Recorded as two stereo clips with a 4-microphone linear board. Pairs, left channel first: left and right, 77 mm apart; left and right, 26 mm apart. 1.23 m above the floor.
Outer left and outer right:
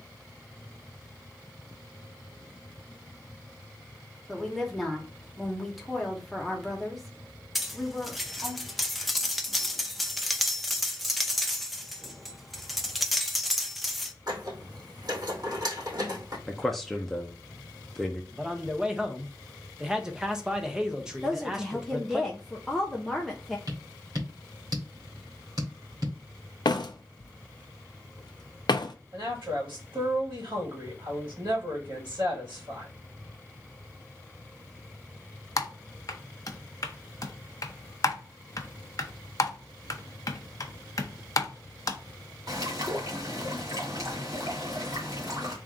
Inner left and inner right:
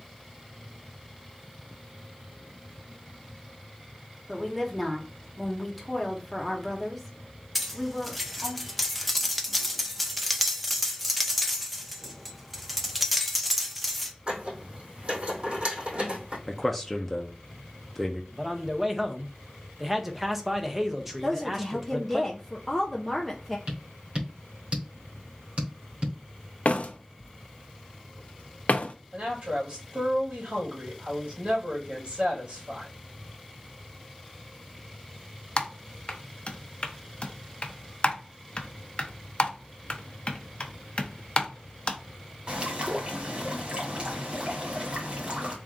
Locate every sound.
4.3 s a woman speaking: centre (ahead or behind), 1.3 m
7.5 s cutlery clinking: centre (ahead or behind), 0.6 m
14.3 s a squeak: 55° right (ahead or behind), 2.5 m
16.5 s a man speaking: centre (ahead or behind), 0.6 m
18.3 s a man speaking: 10° right (ahead or behind), 0.8 m
21.2 s a woman speaking: 5° right (ahead or behind), 0.6 m
23.7 s tapping: 55° right (ahead or behind), 1.7 m
26.6 s a door slam: 70° left (ahead or behind), 0.5 m
29.1 s a man speaking: 80° right, 2 m
35.6 s typing on a keyboard: 50° left (ahead or behind), 0.6 m
42.5 s a bird: 55° right (ahead or behind), 1.8 m